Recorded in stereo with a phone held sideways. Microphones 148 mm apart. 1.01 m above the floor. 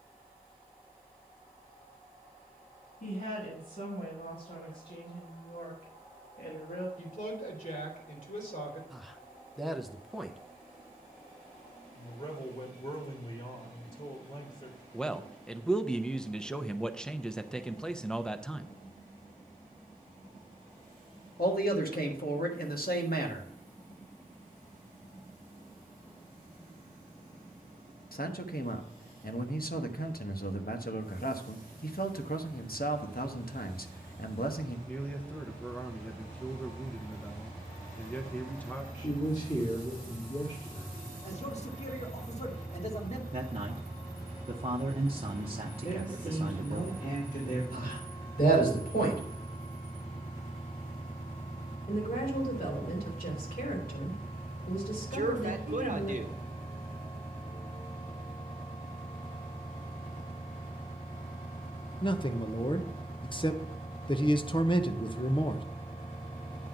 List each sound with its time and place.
3.0 s a woman speaking: 75° left (ahead or behind), 4.5 m; by 6.9 s 85° left, 2 m
7.0 s a woman speaking: 60° left (ahead or behind), 3.5 m
8.9 s a man speaking: centre (ahead or behind), 0.7 m
12.0 s a man speaking: 40° left (ahead or behind), 2.5 m
14.9 s a man speaking: 5° left (ahead or behind), 0.6 m
21.4 s a man speaking: 80° left, 1.6 m
28.1 s a man speaking: 75° left (ahead or behind), 1.0 m
34.9 s a man speaking: 10° left (ahead or behind), 0.8 m
38.9 s a man speaking: 50° left (ahead or behind), 2.5 m
41.2 s a man speaking: 45° left (ahead or behind), 2 m
43.3 s a man speaking: 40° right (ahead or behind), 0.8 m
45.8 s a man speaking: 60° left (ahead or behind), 3.5 m
47.7 s a man speaking: 85° left, 4.5 m
51.9 s a woman speaking: 70° left (ahead or behind), 3.5 m
55.1 s a man speaking: 55° right (ahead or behind), 0.9 m
62.0 s a man speaking: 30° left (ahead or behind), 0.7 m